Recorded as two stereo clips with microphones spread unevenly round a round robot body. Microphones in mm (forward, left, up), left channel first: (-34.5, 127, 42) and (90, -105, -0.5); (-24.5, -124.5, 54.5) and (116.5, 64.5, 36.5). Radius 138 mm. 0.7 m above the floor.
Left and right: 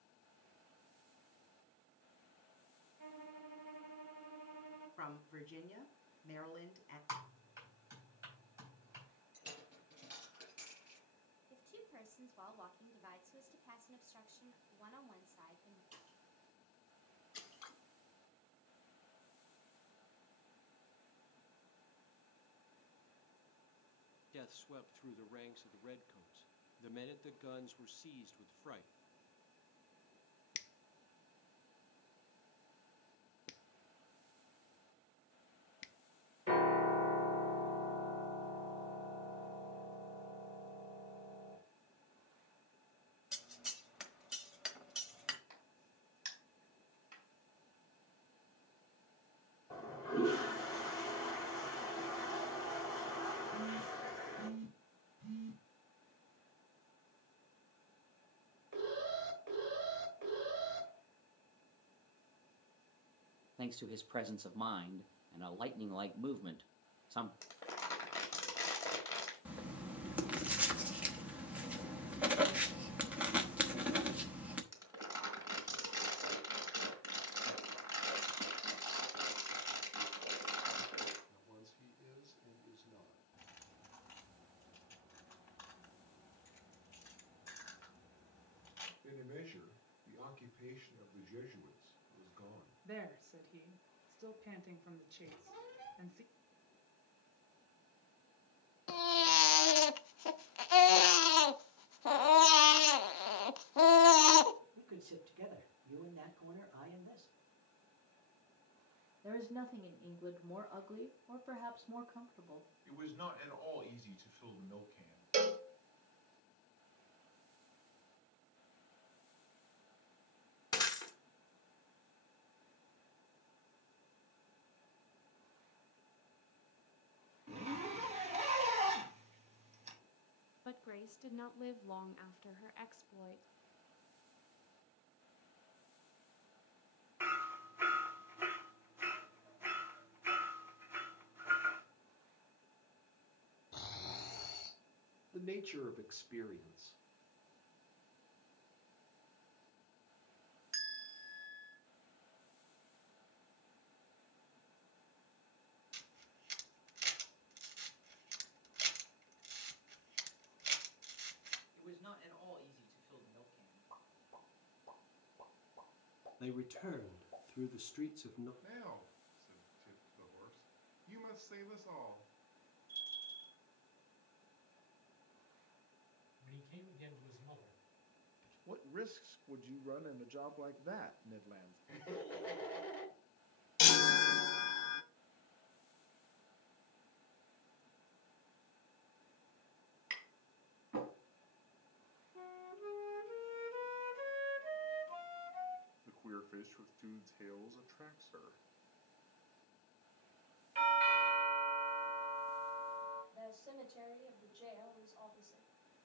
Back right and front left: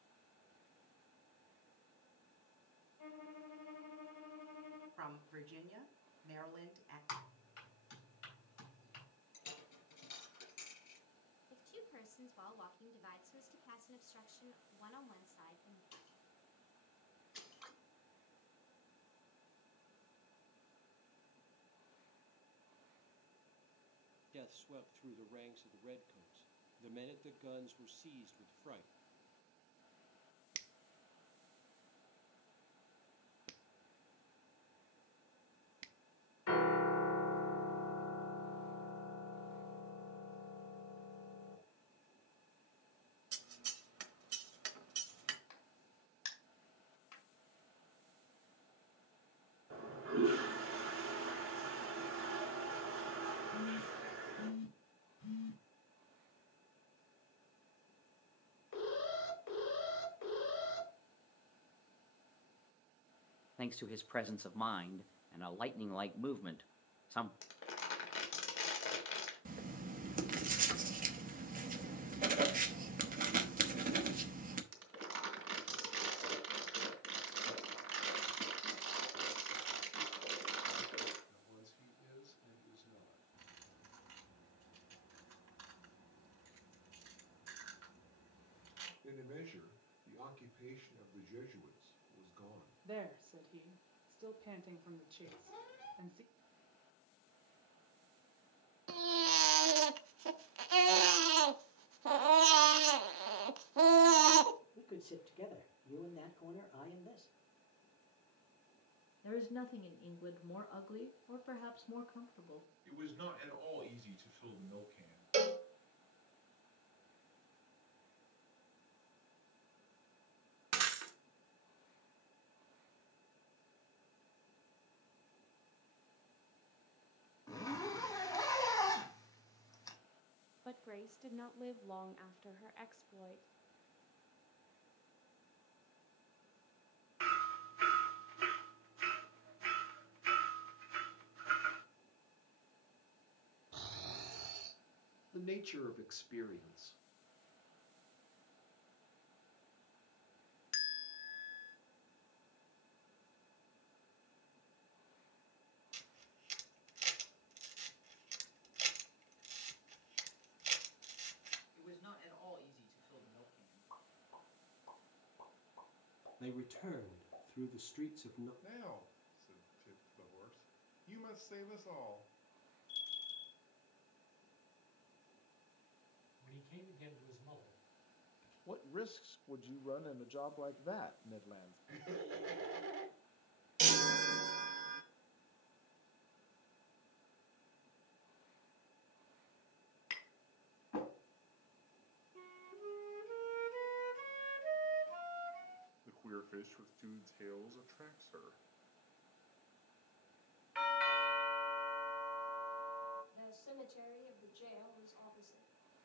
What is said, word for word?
From Virginia, Maryland, and if two persons while walking divide so as to cast an obstruction, one on one side and death swept through the ranks of the redcoats. The men at the guns were seized with fright. Thanks to his presence of mind and a lightning-like movement, some once he is and is not. In a measure, the occupation of the Jesuits was gone. There, said he, still panting from the chase, and see. We could sit together, you in that corner, I in this. There is nothing in England more ugly, or perhaps more comfortable. It was not at all easy to fill the milk can. But Grace did not live long after her exploit. The nature of experience. It was not at all easy to fill the milk can. They returned through the streets of no- Now, said Tip to the horse, you must save us all. When he came again to his mother, what risks would you run in a job like that, Ned Land? The queer fish with two tails attracts her. The cemetery of the jail is opposite.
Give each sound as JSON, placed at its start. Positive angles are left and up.
{"t": 3.0, "sound": "a violin", "azimuth_deg": -125, "distance_m": 3.5}
{"t": 5.0, "sound": "a woman speaking", "azimuth_deg": 55, "distance_m": 2.0}
{"t": 7.1, "sound": "typing on a keyboard", "azimuth_deg": -140, "distance_m": 4.0}
{"t": 9.3, "sound": "a dropped coin", "azimuth_deg": -150, "distance_m": 4.0}
{"t": 11.5, "sound": "a woman speaking", "azimuth_deg": -135, "distance_m": 1.4}
{"t": 15.9, "sound": "a pop", "azimuth_deg": -125, "distance_m": 4.0}
{"t": 17.3, "sound": "scissors", "azimuth_deg": 140, "distance_m": 0.9}
{"t": 24.3, "sound": "a man speaking", "azimuth_deg": 95, "distance_m": 0.6}
{"t": 30.6, "sound": "a finger snap", "azimuth_deg": 65, "distance_m": 0.5}
{"t": 36.5, "sound": "a piano", "azimuth_deg": -135, "distance_m": 3.5}
{"t": 43.3, "sound": "scissors", "azimuth_deg": 30, "distance_m": 1.1}
{"t": 45.5, "sound": "a crack", "azimuth_deg": -125, "distance_m": 2.5}
{"t": 49.7, "sound": "a toilet flushing", "azimuth_deg": 40, "distance_m": 2.0}
{"t": 53.5, "sound": "a phone buzzing", "azimuth_deg": -110, "distance_m": 3.0}
{"t": 58.7, "sound": "an alarm", "azimuth_deg": -110, "distance_m": 3.0}
{"t": 63.6, "sound": "a man speaking", "azimuth_deg": -40, "distance_m": 0.5}
{"t": 67.4, "sound": "crumpling", "azimuth_deg": -160, "distance_m": 1.5}
{"t": 69.5, "sound": "writing", "azimuth_deg": 15, "distance_m": 1.0}
{"t": 74.7, "sound": "crumpling", "azimuth_deg": 15, "distance_m": 3.0}
{"t": 81.3, "sound": "a man speaking", "azimuth_deg": -150, "distance_m": 3.0}
{"t": 83.3, "sound": "cutlery clinking", "azimuth_deg": 35, "distance_m": 2.5}
{"t": 89.0, "sound": "a man speaking", "azimuth_deg": -10, "distance_m": 1.9}
{"t": 92.8, "sound": "a woman speaking", "azimuth_deg": -15, "distance_m": 1.9}
{"t": 95.2, "sound": "a squeak", "azimuth_deg": -120, "distance_m": 4.0}
{"t": 98.9, "sound": "a baby crying", "azimuth_deg": 85, "distance_m": 0.6}
{"t": 104.8, "sound": "a man speaking", "azimuth_deg": -60, "distance_m": 1.7}
{"t": 109.2, "sound": "a woman speaking", "azimuth_deg": -130, "distance_m": 1.2}
{"t": 112.8, "sound": "a man speaking", "azimuth_deg": 15, "distance_m": 3.0}
{"t": 115.3, "sound": "a cowbell", "azimuth_deg": 0, "distance_m": 0.6}
{"t": 120.7, "sound": "breaking glass", "azimuth_deg": 40, "distance_m": 1.1}
{"t": 127.5, "sound": "a zipper", "azimuth_deg": -55, "distance_m": 1.0}
{"t": 130.7, "sound": "a woman speaking", "azimuth_deg": 140, "distance_m": 0.7}
{"t": 137.2, "sound": "hammering", "azimuth_deg": 20, "distance_m": 0.7}
{"t": 143.7, "sound": "snoring", "azimuth_deg": 60, "distance_m": 1.3}
{"t": 145.3, "sound": "a man speaking", "azimuth_deg": -140, "distance_m": 1.5}
{"t": 150.7, "sound": "a bell", "azimuth_deg": -140, "distance_m": 1.0}
{"t": 155.9, "sound": "a camera shutter", "azimuth_deg": -10, "distance_m": 1.1}
{"t": 161.7, "sound": "a man speaking", "azimuth_deg": -130, "distance_m": 4.0}
{"t": 163.9, "sound": "a pop", "azimuth_deg": -120, "distance_m": 5.0}
{"t": 166.4, "sound": "a man speaking", "azimuth_deg": 180, "distance_m": 1.3}
{"t": 168.6, "sound": "a man speaking", "azimuth_deg": -75, "distance_m": 1.5}
{"t": 172.9, "sound": "a bell", "azimuth_deg": -145, "distance_m": 4.5}
{"t": 176.4, "sound": "a man speaking", "azimuth_deg": -125, "distance_m": 5.0}
{"t": 178.7, "sound": "a man speaking", "azimuth_deg": -65, "distance_m": 0.6}
{"t": 181.9, "sound": "laughter", "azimuth_deg": 30, "distance_m": 2.5}
{"t": 183.8, "sound": "a chime", "azimuth_deg": 105, "distance_m": 0.9}
{"t": 190.1, "sound": "tapping", "azimuth_deg": -120, "distance_m": 2.5}
{"t": 192.3, "sound": "a flute", "azimuth_deg": 0, "distance_m": 1.5}
{"t": 196.1, "sound": "a man speaking", "azimuth_deg": -10, "distance_m": 1.0}
{"t": 200.8, "sound": "a doorbell", "azimuth_deg": -25, "distance_m": 1.7}
{"t": 203.3, "sound": "a woman speaking", "azimuth_deg": -135, "distance_m": 4.0}